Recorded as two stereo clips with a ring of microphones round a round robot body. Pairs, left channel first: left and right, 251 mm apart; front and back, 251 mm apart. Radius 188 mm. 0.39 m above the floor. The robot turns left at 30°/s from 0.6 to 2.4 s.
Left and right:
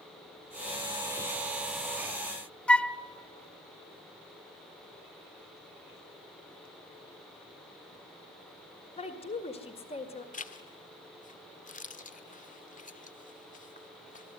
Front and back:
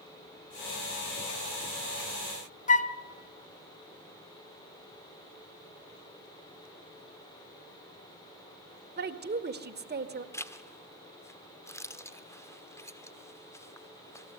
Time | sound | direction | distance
2.7 | a flute | 10° left | 0.8 m
9.0 | a woman speaking | 150° left | 1.9 m
10.3 | a zipper | 70° left | 1.5 m